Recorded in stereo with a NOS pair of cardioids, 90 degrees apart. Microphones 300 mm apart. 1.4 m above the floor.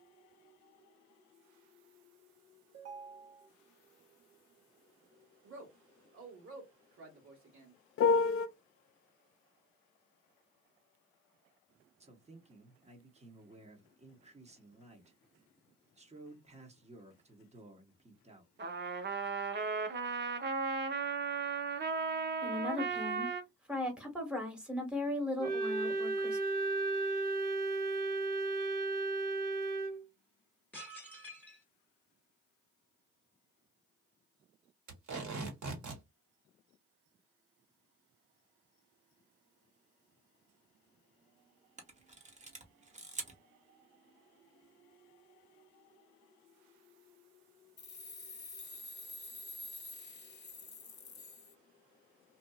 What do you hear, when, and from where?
2.7 s a ringtone: 55° right, 1.3 m
5.4 s a man speaking: 60° right, 1.4 m
8.0 s a piano: 45° left, 0.5 m
12.0 s a man speaking: 20° right, 1.1 m
18.6 s a trumpet: 35° right, 0.8 m
22.4 s a woman speaking: 5° right, 1.4 m
25.4 s a flute: 30° right, 1.3 m
30.7 s dishes clattering: 5° left, 1.4 m
34.9 s tape being pulled: 65° right, 1.7 m
41.8 s a camera shutter: 25° right, 1.2 m
47.8 s keys jangling: 35° left, 1.1 m